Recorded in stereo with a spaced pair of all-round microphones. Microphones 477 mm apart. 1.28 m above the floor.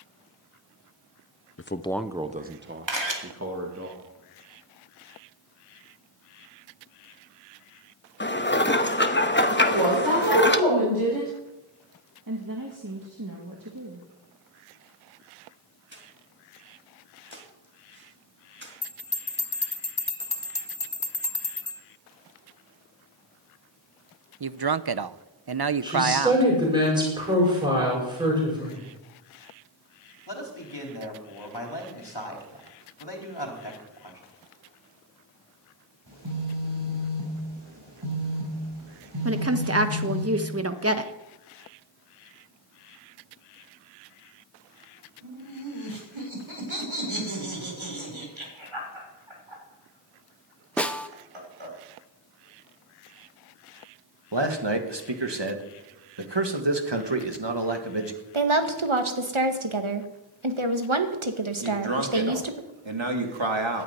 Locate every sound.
1.6 s a man speaking: 30° left (ahead or behind), 0.6 m; by 3.9 s 35° right (ahead or behind), 2.5 m
2.9 s a camera shutter: 65° right (ahead or behind), 2.5 m
8.2 s dishes clattering: 25° left (ahead or behind), 1.0 m
9.6 s a woman speaking: 80° right, 6 m
12.3 s a woman speaking: 40° right (ahead or behind), 2 m
15.9 s breathing: 25° right (ahead or behind), 4 m
18.8 s a bell: 85° left, 1.4 m
24.4 s a man speaking: 50° right (ahead or behind), 0.7 m
25.8 s a woman speaking: 10° right (ahead or behind), 5.5 m
30.3 s a man speaking: 55° left (ahead or behind), 3.5 m
36.1 s a phone buzzing: 55° right (ahead or behind), 4 m
39.2 s a woman speaking: 30° right (ahead or behind), 1.2 m
45.2 s laughter: 75° right (ahead or behind), 5 m
50.8 s a snare drum: 5° left (ahead or behind), 0.9 m
54.3 s a man speaking: 60° right (ahead or behind), 1.8 m
58.3 s a woman speaking: 80° right, 1.7 m
61.6 s a man speaking: 70° right (ahead or behind), 2.5 m